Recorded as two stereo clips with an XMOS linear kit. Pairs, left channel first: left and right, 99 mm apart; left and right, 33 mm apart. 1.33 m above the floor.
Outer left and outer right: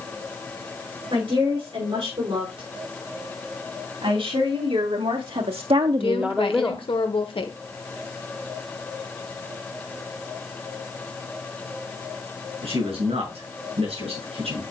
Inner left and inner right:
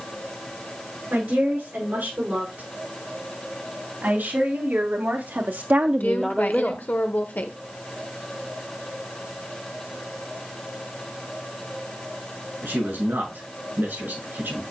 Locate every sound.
1.1 s a woman speaking: 55° right (ahead or behind), 6 m; by 6.9 s 30° left (ahead or behind), 1.1 m
6.0 s a woman speaking: 60° left (ahead or behind), 1.1 m
12.6 s a man speaking: 75° right (ahead or behind), 6.5 m